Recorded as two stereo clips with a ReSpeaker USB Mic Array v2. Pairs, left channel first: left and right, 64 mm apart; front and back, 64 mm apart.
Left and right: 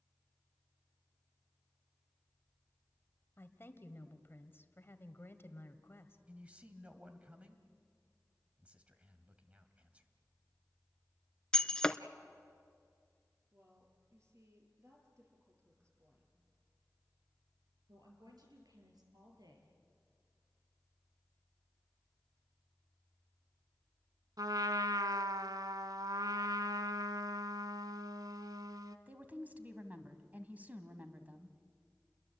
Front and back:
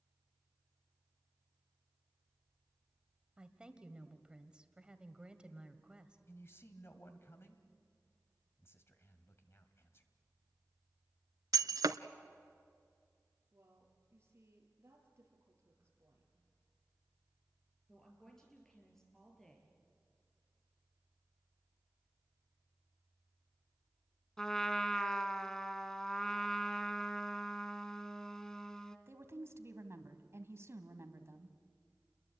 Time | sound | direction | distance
3.4 | a woman speaking | 115° left | 1.6 m
6.3 | a man speaking | 25° right | 1.9 m
11.5 | breaking glass | 170° left | 0.6 m
13.5 | a woman speaking | 135° right | 5.5 m
17.9 | a woman speaking | 85° right | 5 m
24.4 | a trumpet | 80° right | 0.9 m
29.1 | a woman speaking | 150° right | 1.7 m